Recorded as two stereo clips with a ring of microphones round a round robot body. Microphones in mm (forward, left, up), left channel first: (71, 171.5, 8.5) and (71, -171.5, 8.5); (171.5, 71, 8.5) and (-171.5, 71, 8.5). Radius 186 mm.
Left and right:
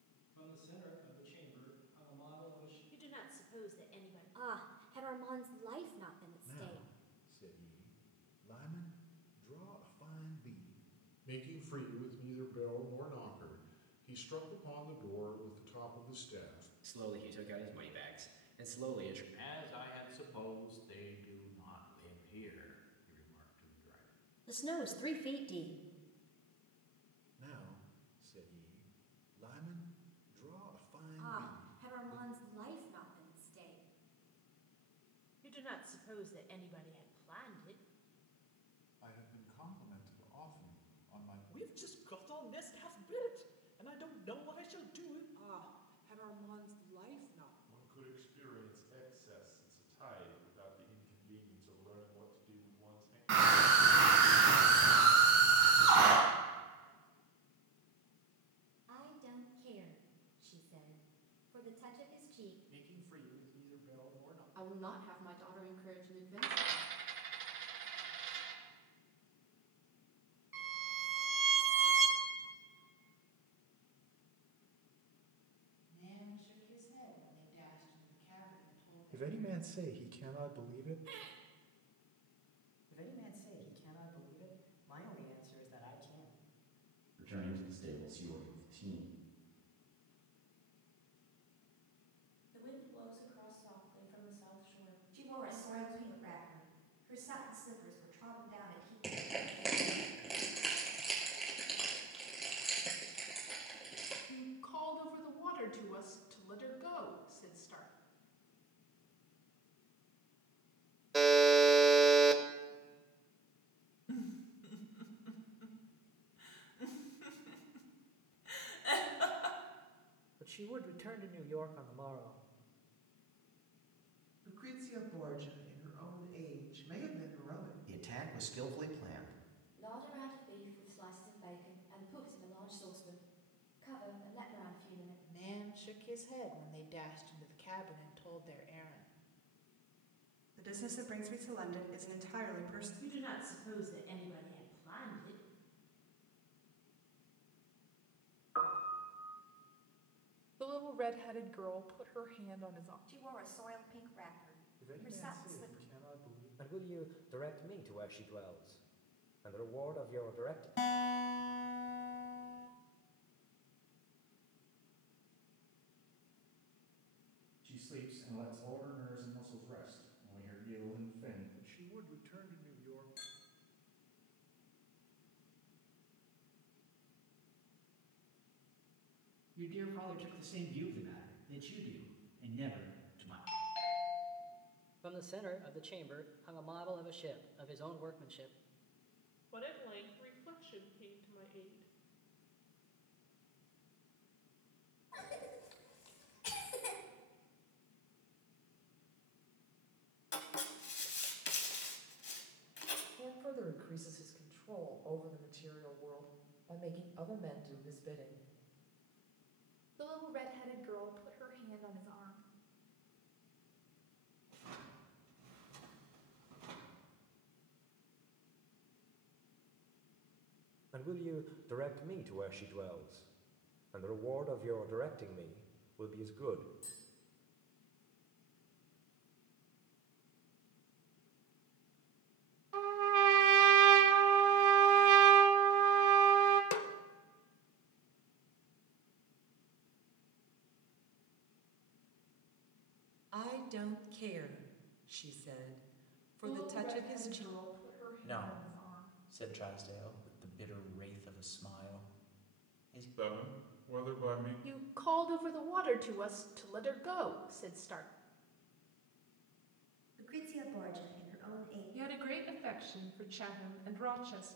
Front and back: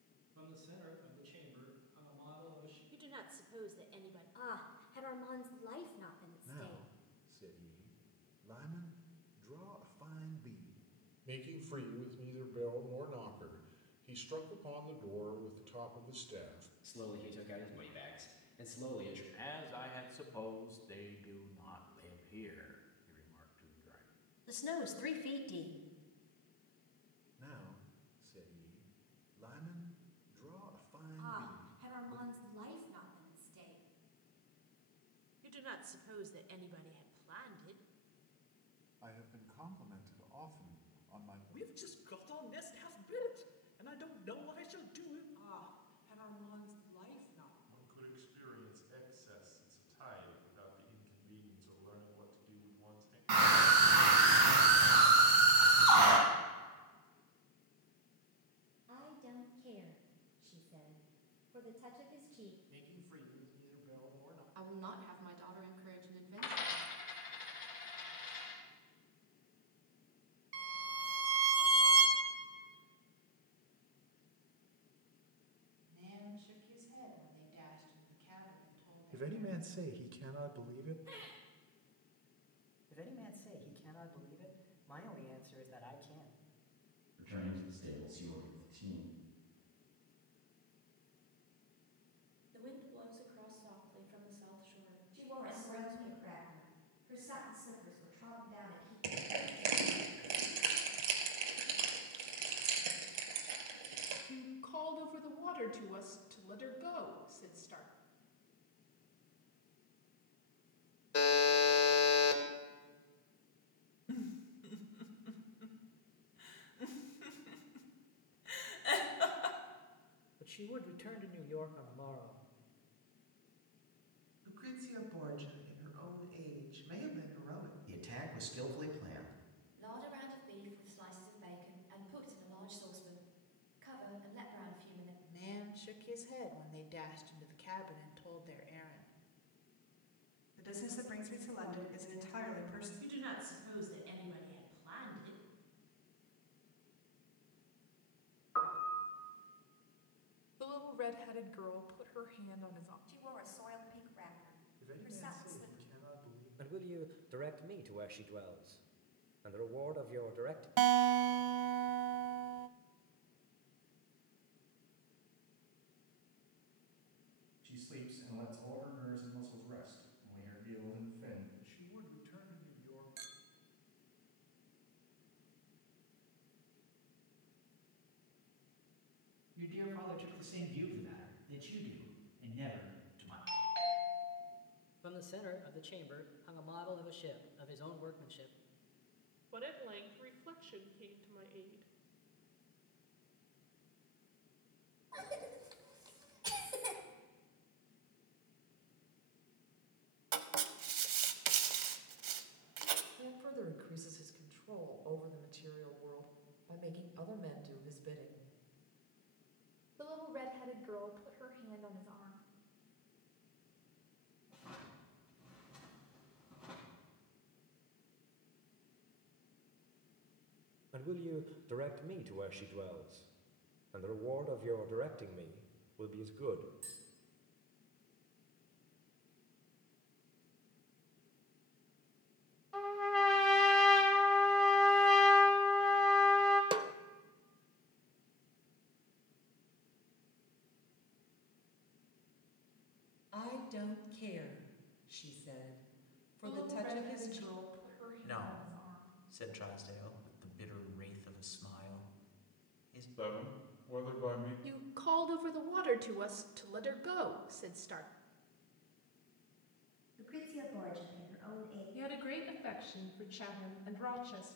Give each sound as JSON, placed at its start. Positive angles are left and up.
{"t": 0.3, "sound": "a man speaking", "azimuth_deg": 135, "distance_m": 5.5}
{"t": 2.9, "sound": "a woman speaking", "azimuth_deg": 125, "distance_m": 1.1}
{"t": 4.3, "sound": "a woman speaking", "azimuth_deg": -30, "distance_m": 0.9}
{"t": 6.5, "sound": "a man speaking", "azimuth_deg": 115, "distance_m": 1.1}
{"t": 11.2, "sound": "a man speaking", "azimuth_deg": 115, "distance_m": 2.0}
{"t": 16.8, "sound": "a man speaking", "azimuth_deg": -70, "distance_m": 4.0}
{"t": 19.3, "sound": "a man speaking", "azimuth_deg": 80, "distance_m": 2.5}
{"t": 24.5, "sound": "a woman speaking", "azimuth_deg": 15, "distance_m": 2.5}
{"t": 27.4, "sound": "a man speaking", "azimuth_deg": -115, "distance_m": 1.2}
{"t": 31.2, "sound": "a woman speaking", "azimuth_deg": -145, "distance_m": 3.5}
{"t": 35.4, "sound": "a woman speaking", "azimuth_deg": 175, "distance_m": 1.1}
{"t": 39.0, "sound": "a man speaking", "azimuth_deg": 100, "distance_m": 2.0}
{"t": 41.5, "sound": "a man speaking", "azimuth_deg": 30, "distance_m": 1.3}
{"t": 45.4, "sound": "a woman speaking", "azimuth_deg": -30, "distance_m": 3.5}
{"t": 47.7, "sound": "a man speaking", "azimuth_deg": -165, "distance_m": 4.5}
{"t": 53.3, "sound": "a scream", "azimuth_deg": -150, "distance_m": 4.5}
{"t": 58.9, "sound": "a woman speaking", "azimuth_deg": -115, "distance_m": 1.4}
{"t": 62.7, "sound": "a man speaking", "azimuth_deg": -140, "distance_m": 3.0}
{"t": 64.5, "sound": "a woman speaking", "azimuth_deg": -170, "distance_m": 3.0}
{"t": 66.4, "sound": "a dropped coin", "azimuth_deg": -70, "distance_m": 3.0}
{"t": 70.5, "sound": "a violin", "azimuth_deg": -175, "distance_m": 2.5}
{"t": 75.8, "sound": "a woman speaking", "azimuth_deg": 145, "distance_m": 7.0}
{"t": 79.1, "sound": "a man speaking", "azimuth_deg": -145, "distance_m": 1.2}
{"t": 81.0, "sound": "laughter", "azimuth_deg": -105, "distance_m": 1.4}
{"t": 82.9, "sound": "a man speaking", "azimuth_deg": 85, "distance_m": 2.5}
{"t": 87.2, "sound": "a man speaking", "azimuth_deg": -145, "distance_m": 6.5}
{"t": 92.5, "sound": "a woman speaking", "azimuth_deg": 115, "distance_m": 5.5}
{"t": 95.1, "sound": "a woman speaking", "azimuth_deg": -115, "distance_m": 5.5}
{"t": 99.0, "sound": "crushing", "azimuth_deg": 180, "distance_m": 2.5}
{"t": 104.3, "sound": "a woman speaking", "azimuth_deg": 65, "distance_m": 3.0}
{"t": 111.1, "sound": "a buzzer", "azimuth_deg": 0, "distance_m": 1.4}
{"t": 114.1, "sound": "a giggle", "azimuth_deg": 50, "distance_m": 1.7}
{"t": 120.4, "sound": "a man speaking", "azimuth_deg": -20, "distance_m": 1.2}
{"t": 124.5, "sound": "a woman speaking", "azimuth_deg": -170, "distance_m": 4.5}
{"t": 127.9, "sound": "a man speaking", "azimuth_deg": -130, "distance_m": 2.5}
{"t": 129.8, "sound": "a woman speaking", "azimuth_deg": 170, "distance_m": 4.5}
{"t": 135.2, "sound": "a woman speaking", "azimuth_deg": 35, "distance_m": 1.4}
{"t": 140.6, "sound": "a woman speaking", "azimuth_deg": -40, "distance_m": 2.5}
{"t": 143.0, "sound": "a woman speaking", "azimuth_deg": 170, "distance_m": 7.0}
{"t": 148.6, "sound": "a piano", "azimuth_deg": 35, "distance_m": 3.5}
{"t": 150.6, "sound": "a woman speaking", "azimuth_deg": -5, "distance_m": 1.1}
{"t": 153.1, "sound": "a woman speaking", "azimuth_deg": 5, "distance_m": 2.5}
{"t": 154.8, "sound": "a man speaking", "azimuth_deg": -170, "distance_m": 1.6}
{"t": 156.6, "sound": "a man speaking", "azimuth_deg": 155, "distance_m": 0.8}
{"t": 160.8, "sound": "a guitar", "azimuth_deg": 150, "distance_m": 0.6}
{"t": 167.6, "sound": "a man speaking", "azimuth_deg": -165, "distance_m": 3.0}
{"t": 171.6, "sound": "a man speaking", "azimuth_deg": -35, "distance_m": 3.5}
{"t": 173.2, "sound": "a clink", "azimuth_deg": 160, "distance_m": 1.2}
{"t": 179.6, "sound": "a man speaking", "azimuth_deg": -145, "distance_m": 8.0}
{"t": 183.5, "sound": "a doorbell", "azimuth_deg": 125, "distance_m": 4.5}
{"t": 185.0, "sound": "a man speaking", "azimuth_deg": -5, "distance_m": 1.1}
{"t": 189.5, "sound": "a woman speaking", "azimuth_deg": 140, "distance_m": 1.0}
{"t": 195.1, "sound": "a cough", "azimuth_deg": 105, "distance_m": 2.5}
{"t": 200.3, "sound": "writing", "azimuth_deg": 150, "distance_m": 0.9}
{"t": 203.2, "sound": "a woman speaking", "azimuth_deg": -170, "distance_m": 1.4}
{"t": 210.0, "sound": "a woman speaking", "azimuth_deg": -105, "distance_m": 1.1}
{"t": 214.5, "sound": "a drawer", "azimuth_deg": -95, "distance_m": 4.0}
{"t": 220.9, "sound": "a man speaking", "azimuth_deg": -160, "distance_m": 0.8}
{"t": 226.8, "sound": "tapping", "azimuth_deg": 165, "distance_m": 6.5}
{"t": 232.7, "sound": "a trumpet", "azimuth_deg": -90, "distance_m": 1.5}
{"t": 236.7, "sound": "a snare drum", "azimuth_deg": 110, "distance_m": 0.6}
{"t": 243.3, "sound": "a woman speaking", "azimuth_deg": -60, "distance_m": 1.7}
{"t": 246.4, "sound": "a woman speaking", "azimuth_deg": 165, "distance_m": 5.0}
{"t": 248.2, "sound": "a man speaking", "azimuth_deg": 20, "distance_m": 1.8}
{"t": 253.2, "sound": "a man speaking", "azimuth_deg": -70, "distance_m": 1.5}
{"t": 254.6, "sound": "a woman speaking", "azimuth_deg": -170, "distance_m": 0.9}
{"t": 260.2, "sound": "a woman speaking", "azimuth_deg": -95, "distance_m": 5.0}
{"t": 261.9, "sound": "a woman speaking", "azimuth_deg": -45, "distance_m": 1.8}